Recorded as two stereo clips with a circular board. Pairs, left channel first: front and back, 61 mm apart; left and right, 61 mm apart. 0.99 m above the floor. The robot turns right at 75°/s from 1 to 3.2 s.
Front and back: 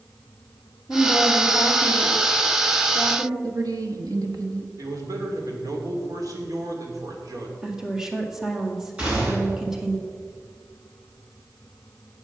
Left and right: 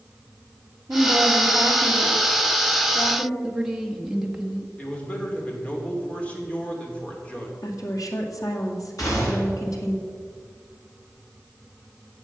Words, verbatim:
And while the passionate walk into liberty and independence. It was better to have been noble for a signor than for a judge. After a short silence, Gabriele continued.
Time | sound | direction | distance
0.9 | a woman speaking | 50° right | 2.5 m
3.4 | a woman speaking | 175° right | 1.4 m
4.8 | a man speaking | 160° left | 2.5 m
7.6 | a woman speaking | 95° left | 1.9 m
9.0 | a gunshot | 110° left | 5.5 m